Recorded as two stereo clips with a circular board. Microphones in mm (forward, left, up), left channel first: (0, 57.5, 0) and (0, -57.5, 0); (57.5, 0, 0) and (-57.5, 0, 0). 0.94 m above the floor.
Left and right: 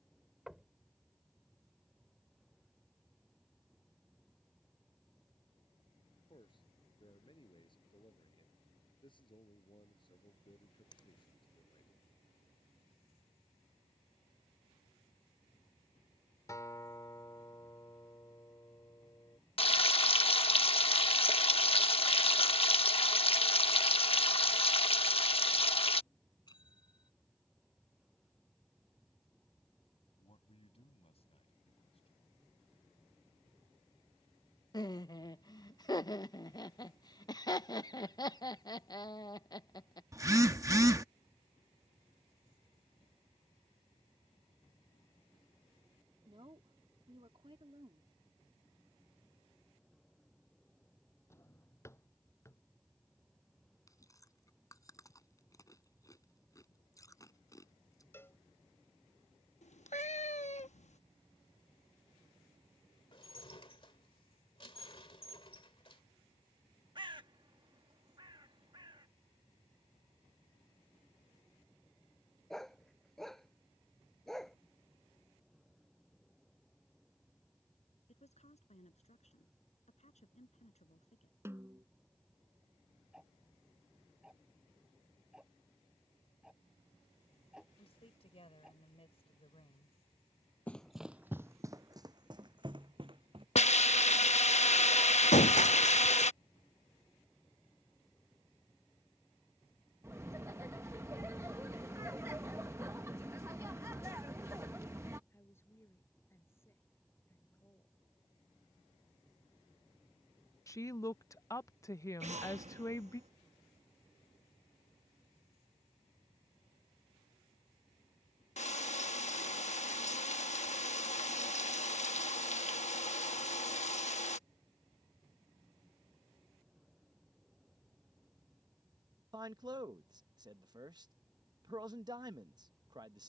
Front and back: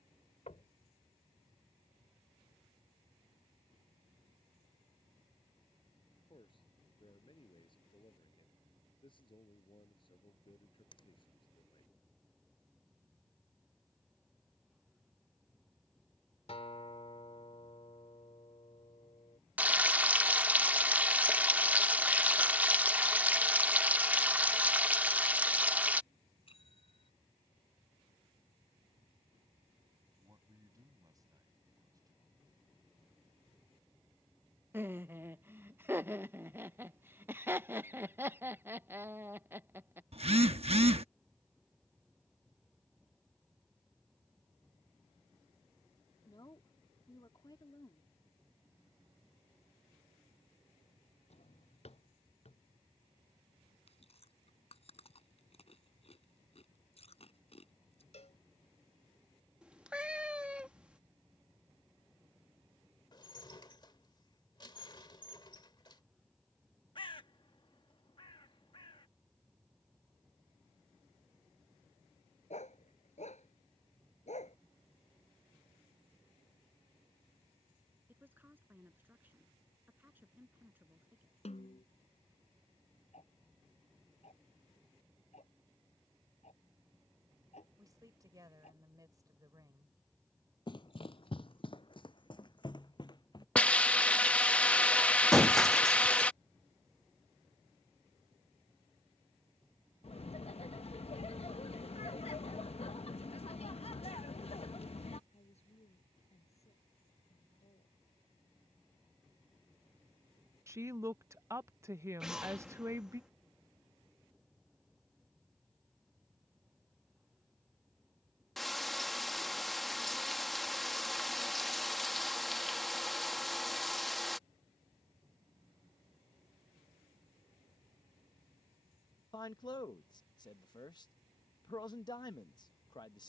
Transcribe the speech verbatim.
Of course, there are many ways of delivering it. This is only one of several good interpretations of the writing. What were you doing last night? asked Jonathan. No, we were quite alone. It was caused by an obstruction, a patch of impenetrable thicket. We sleep together in the midst of the ring. She looked up to him as to a being. Fine clothes, said the first. Pearls and diamonds, cried the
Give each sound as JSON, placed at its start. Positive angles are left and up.
{"t": 0.5, "sound": "knocking", "azimuth_deg": -5}
{"t": 6.3, "sound": "a man speaking", "azimuth_deg": 45}
{"t": 10.9, "sound": "a finger snap", "azimuth_deg": 45}
{"t": 16.5, "sound": "a guitar", "azimuth_deg": 30}
{"t": 19.6, "sound": "frying", "azimuth_deg": 105}
{"t": 26.5, "sound": "a bell", "azimuth_deg": 40}
{"t": 30.2, "sound": "a man speaking", "azimuth_deg": 120}
{"t": 34.7, "sound": "laughter", "azimuth_deg": 120}
{"t": 40.1, "sound": "a phone buzzing", "azimuth_deg": -150}
{"t": 46.2, "sound": "a woman speaking", "azimuth_deg": -50}
{"t": 51.3, "sound": "a drawer", "azimuth_deg": 25}
{"t": 53.9, "sound": "chewing", "azimuth_deg": 30}
{"t": 58.1, "sound": "a cowbell", "azimuth_deg": 20}
{"t": 59.6, "sound": "a cat meowing", "azimuth_deg": 100}
{"t": 63.1, "sound": "dishes clattering", "azimuth_deg": 50}
{"t": 67.0, "sound": "a bird", "azimuth_deg": -40}
{"t": 72.5, "sound": "a dog barking", "azimuth_deg": 5}
{"t": 78.1, "sound": "a woman speaking", "azimuth_deg": 105}
{"t": 81.5, "sound": "a snare drum", "azimuth_deg": -20}
{"t": 83.1, "sound": "ticking", "azimuth_deg": -5}
{"t": 87.8, "sound": "a woman speaking", "azimuth_deg": 120}
{"t": 90.7, "sound": "running footsteps", "azimuth_deg": 20}
{"t": 93.5, "sound": "a hiss", "azimuth_deg": 80}
{"t": 95.3, "sound": "breaking glass", "azimuth_deg": 85}
{"t": 100.0, "sound": "laughter", "azimuth_deg": -25}
{"t": 105.3, "sound": "a woman speaking", "azimuth_deg": 20}
{"t": 110.7, "sound": "a woman speaking", "azimuth_deg": 135}
{"t": 112.2, "sound": "an explosion", "azimuth_deg": -95}
{"t": 118.6, "sound": "frying", "azimuth_deg": 90}
{"t": 129.3, "sound": "a man speaking", "azimuth_deg": -45}